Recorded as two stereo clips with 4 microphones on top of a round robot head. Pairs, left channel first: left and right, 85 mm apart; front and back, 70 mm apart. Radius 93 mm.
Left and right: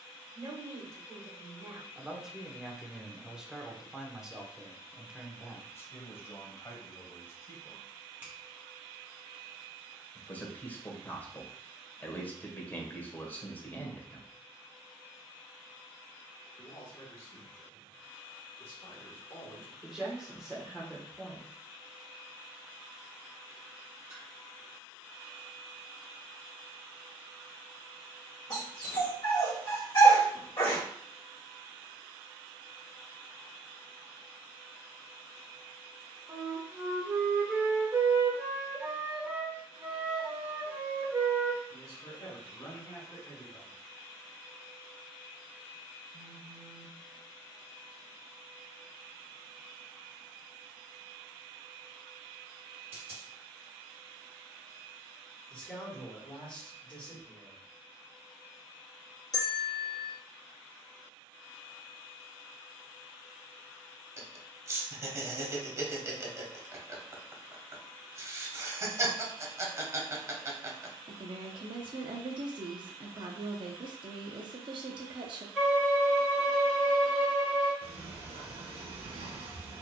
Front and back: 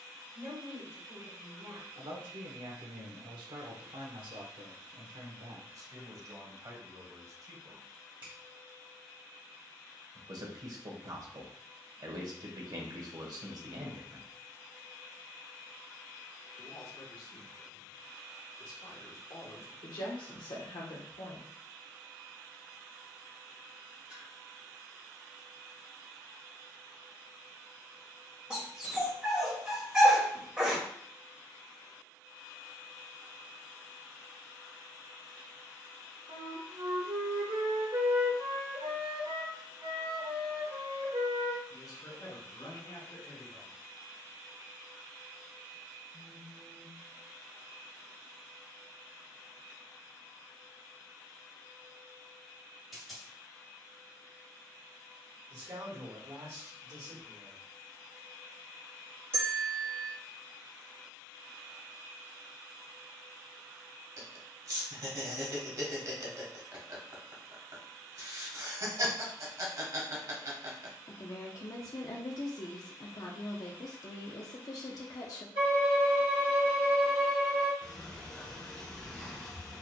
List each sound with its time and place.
0.3 s a woman speaking: 150° right, 1.5 m
1.9 s a man speaking: 175° right, 1.0 m
5.7 s a man speaking: 150° left, 1.1 m
8.2 s a finger snap: 160° right, 1.1 m
10.2 s a man speaking: 160° left, 1.2 m
16.6 s a man speaking: 35° left, 1.2 m
19.8 s a woman speaking: 5° right, 1.1 m
24.1 s a splash: 140° right, 1.1 m
28.5 s a dog barking: 115° left, 1.3 m
36.3 s a flute: 155° right, 1.0 m
41.7 s a man speaking: 5° left, 2 m
46.1 s a phone buzzing: 80° right, 0.7 m
52.9 s a dropped coin: 90° right, 1.6 m
55.5 s a man speaking: 160° left, 1.6 m
59.3 s a bell: 130° left, 1.2 m
64.2 s laughter: 145° right, 1.3 m
71.1 s a woman speaking: 50° right, 0.6 m
75.5 s a violin: 175° right, 1.4 m
77.8 s a sliding door: 80° right, 0.8 m